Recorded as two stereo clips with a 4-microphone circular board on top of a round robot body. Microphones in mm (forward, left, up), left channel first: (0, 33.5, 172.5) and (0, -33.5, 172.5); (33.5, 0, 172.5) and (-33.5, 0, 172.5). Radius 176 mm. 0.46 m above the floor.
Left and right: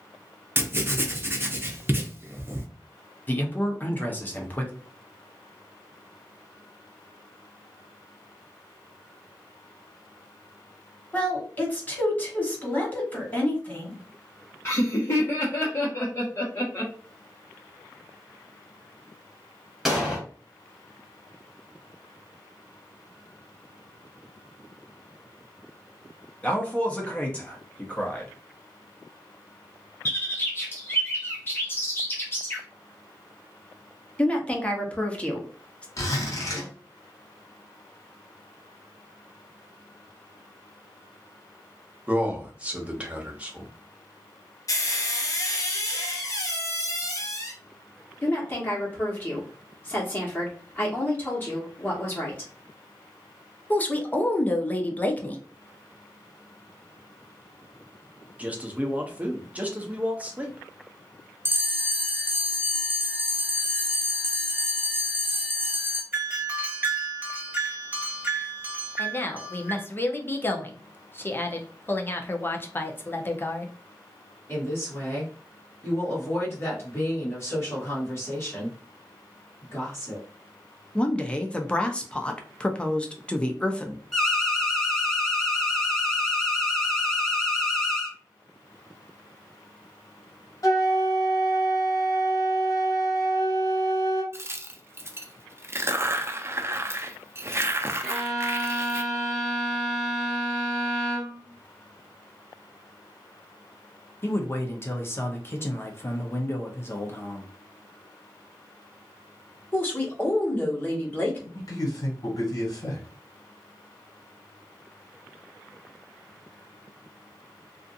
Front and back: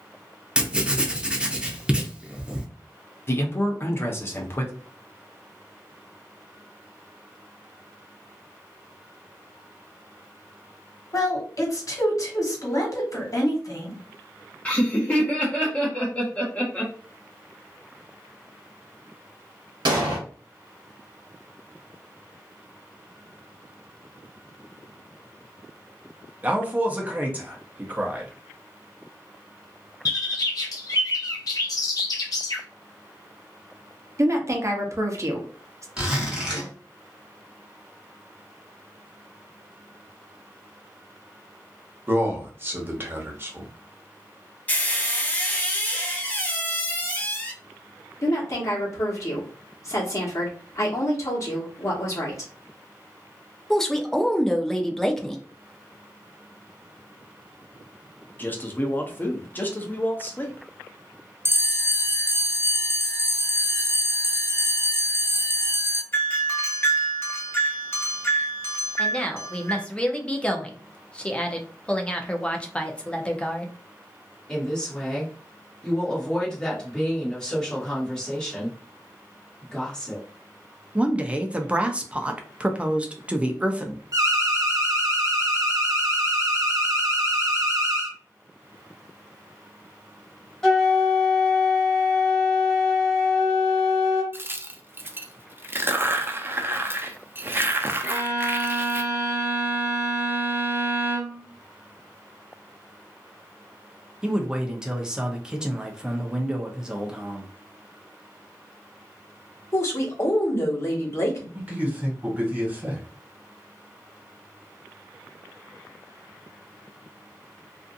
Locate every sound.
0.6 s writing: 115° right, 0.9 m
3.3 s a man speaking: 40° left, 1.0 m
11.1 s a woman speaking: 30° left, 1.8 m
14.7 s laughter: 60° left, 1.2 m
19.9 s an explosion: 175° right, 0.5 m
26.4 s a man speaking: 140° left, 1.1 m
30.1 s a bird: 30° left, 0.7 m
34.2 s a woman speaking: 160° left, 0.9 m
36.0 s a zipper: 105° left, 1.8 m
42.1 s a man speaking: 150° right, 1.2 m
44.7 s a squeak: 65° left, 1.1 m
48.2 s a woman speaking: 35° left, 1.3 m
53.7 s a woman speaking: 75° left, 0.7 m
58.4 s a man speaking: 35° right, 0.8 m
61.5 s a bell: 135° right, 0.8 m
66.1 s a doorbell: 30° right, 1.5 m
69.0 s a woman speaking: 60° left, 0.7 m
74.5 s a woman speaking: 70° left, 1.5 m
81.0 s a woman speaking: 140° left, 0.7 m
84.1 s an alarm: straight behind, 1.0 m
90.6 s a flute: 80° left, 1.6 m
94.3 s a crack: 130° right, 0.6 m
98.0 s a violin: 175° left, 1.1 m
104.2 s a man speaking: 105° left, 0.8 m
109.7 s a woman speaking: 40° left, 1.4 m
111.5 s a man speaking: 115° left, 1.7 m